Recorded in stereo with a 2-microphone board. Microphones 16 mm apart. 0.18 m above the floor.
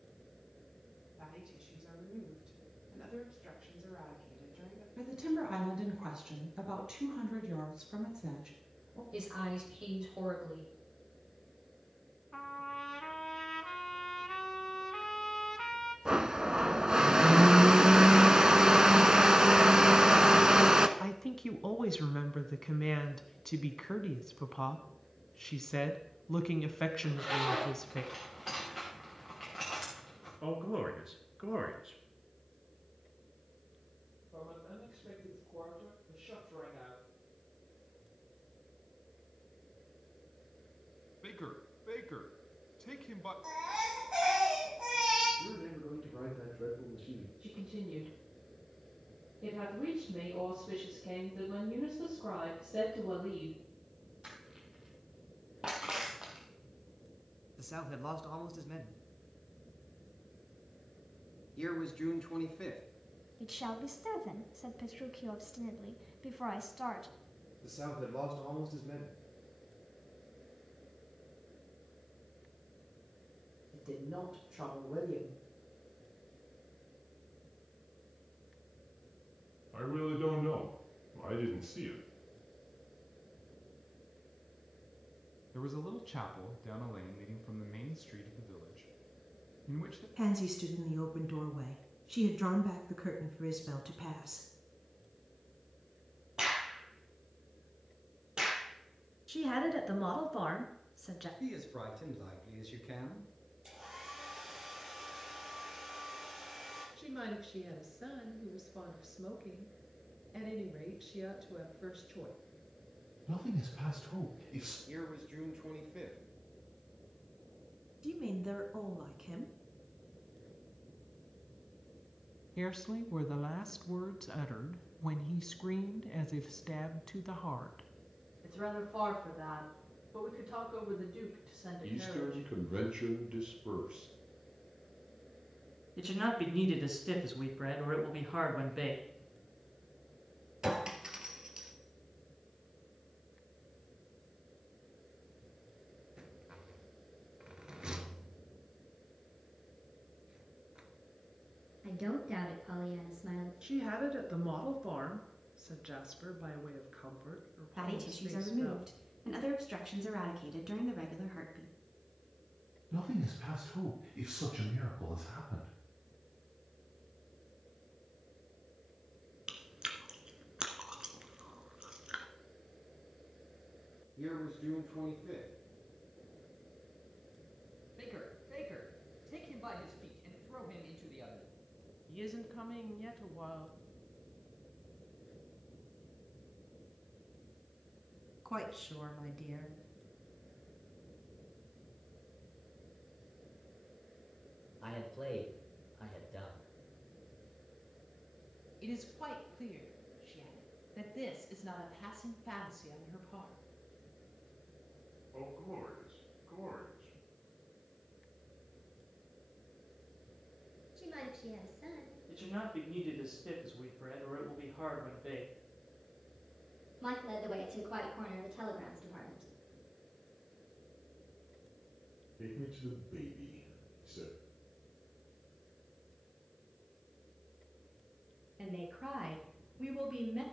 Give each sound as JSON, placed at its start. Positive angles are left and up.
{"t": 1.2, "sound": "a woman speaking", "side_deg": -75, "distance_m": 7.0}
{"t": 5.0, "sound": "a woman speaking", "side_deg": -55, "distance_m": 3.5}
{"t": 9.1, "sound": "a woman speaking", "side_deg": -80, "distance_m": 7.0}
{"t": 12.3, "sound": "a trumpet", "side_deg": 25, "distance_m": 1.2}
{"t": 16.1, "sound": "a blender", "side_deg": -55, "distance_m": 0.7}
{"t": 21.0, "sound": "a woman speaking", "side_deg": 25, "distance_m": 1.1}
{"t": 27.0, "sound": "a zipper", "side_deg": -10, "distance_m": 4.5}
{"t": 30.4, "sound": "a man speaking", "side_deg": -35, "distance_m": 2.5}
{"t": 34.3, "sound": "a woman speaking", "side_deg": -75, "distance_m": 7.0}
{"t": 41.2, "sound": "a man speaking", "side_deg": 30, "distance_m": 1.2}
{"t": 43.4, "sound": "a baby crying", "side_deg": -65, "distance_m": 4.5}
{"t": 45.4, "sound": "a man speaking", "side_deg": -20, "distance_m": 5.5}
{"t": 47.4, "sound": "a woman speaking", "side_deg": -65, "distance_m": 8.0}
{"t": 54.2, "sound": "crushing", "side_deg": -60, "distance_m": 3.5}
{"t": 57.6, "sound": "a man speaking", "side_deg": -5, "distance_m": 1.3}
{"t": 61.6, "sound": "a man speaking", "side_deg": 45, "distance_m": 1.7}
{"t": 63.4, "sound": "a woman speaking", "side_deg": -20, "distance_m": 1.4}
{"t": 67.6, "sound": "a man speaking", "side_deg": -10, "distance_m": 5.0}
{"t": 73.7, "sound": "a woman speaking", "side_deg": -55, "distance_m": 7.5}
{"t": 79.7, "sound": "a man speaking", "side_deg": -40, "distance_m": 4.5}
{"t": 85.5, "sound": "a man speaking", "side_deg": 10, "distance_m": 1.4}
{"t": 90.2, "sound": "a woman speaking", "side_deg": -20, "distance_m": 1.6}
{"t": 96.4, "sound": "a crack", "side_deg": -55, "distance_m": 5.0}
{"t": 99.3, "sound": "a woman speaking", "side_deg": -5, "distance_m": 2.5}
{"t": 101.4, "sound": "a man speaking", "side_deg": -25, "distance_m": 3.0}
{"t": 103.7, "sound": "a hair dryer", "side_deg": -50, "distance_m": 6.0}
{"t": 107.0, "sound": "a woman speaking", "side_deg": -25, "distance_m": 3.0}
{"t": 113.3, "sound": "a man speaking", "side_deg": -40, "distance_m": 6.0}
{"t": 114.9, "sound": "a man speaking", "side_deg": -70, "distance_m": 3.0}
{"t": 118.0, "sound": "a woman speaking", "side_deg": -45, "distance_m": 2.0}
{"t": 122.6, "sound": "a woman speaking", "side_deg": 25, "distance_m": 1.0}
{"t": 128.4, "sound": "a woman speaking", "side_deg": -80, "distance_m": 8.0}
{"t": 131.8, "sound": "a man speaking", "side_deg": -70, "distance_m": 3.0}
{"t": 136.0, "sound": "a man speaking", "side_deg": -25, "distance_m": 2.5}
{"t": 140.6, "sound": "a clink", "side_deg": -50, "distance_m": 1.9}
{"t": 146.2, "sound": "a rattle", "side_deg": -60, "distance_m": 1.0}
{"t": 151.8, "sound": "a woman speaking", "side_deg": -60, "distance_m": 3.5}
{"t": 153.6, "sound": "a woman speaking", "side_deg": -60, "distance_m": 2.0}
{"t": 157.8, "sound": "a woman speaking", "side_deg": -35, "distance_m": 2.5}
{"t": 162.9, "sound": "a man speaking", "side_deg": -55, "distance_m": 3.0}
{"t": 169.5, "sound": "chewing", "side_deg": -60, "distance_m": 1.2}
{"t": 174.2, "sound": "a man speaking", "side_deg": -55, "distance_m": 7.5}
{"t": 178.0, "sound": "a man speaking", "side_deg": -35, "distance_m": 1.7}
{"t": 182.1, "sound": "a woman speaking", "side_deg": 10, "distance_m": 1.2}
{"t": 188.4, "sound": "a woman speaking", "side_deg": -10, "distance_m": 1.9}
{"t": 194.8, "sound": "a man speaking", "side_deg": 15, "distance_m": 4.0}
{"t": 198.8, "sound": "a woman speaking", "side_deg": -5, "distance_m": 3.5}
{"t": 205.3, "sound": "a man speaking", "side_deg": -65, "distance_m": 8.5}
{"t": 211.0, "sound": "a woman speaking", "side_deg": -35, "distance_m": 3.0}
{"t": 212.3, "sound": "a man speaking", "side_deg": -55, "distance_m": 5.5}
{"t": 217.0, "sound": "a woman speaking", "side_deg": -60, "distance_m": 6.0}
{"t": 222.4, "sound": "a man speaking", "side_deg": -75, "distance_m": 6.0}
{"t": 228.6, "sound": "a woman speaking", "side_deg": -65, "distance_m": 4.0}